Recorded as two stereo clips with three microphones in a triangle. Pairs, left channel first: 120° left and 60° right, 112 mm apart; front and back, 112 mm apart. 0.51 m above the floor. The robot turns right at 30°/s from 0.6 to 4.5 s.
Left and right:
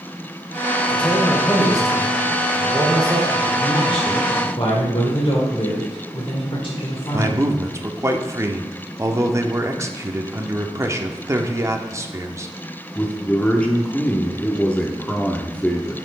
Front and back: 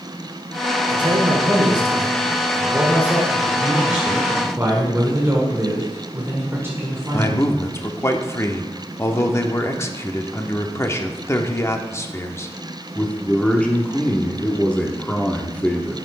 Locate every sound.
0.9 s a man speaking: 170° right, 1.6 m; by 3.5 s 95° right, 1.6 m
3.6 s a man speaking: 90° left, 1.9 m; by 7.5 s 120° left, 1.9 m
7.1 s a man speaking: 35° right, 0.7 m
12.9 s a man speaking: 60° left, 1.1 m